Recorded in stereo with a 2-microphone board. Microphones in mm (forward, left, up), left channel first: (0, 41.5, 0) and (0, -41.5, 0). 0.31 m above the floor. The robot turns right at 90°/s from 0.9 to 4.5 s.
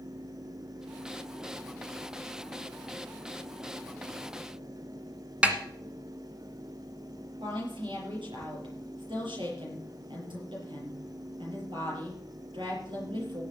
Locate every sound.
5.4 s a snare drum: 15° right (ahead or behind), 1.5 m
7.4 s a woman speaking: 80° right, 5.5 m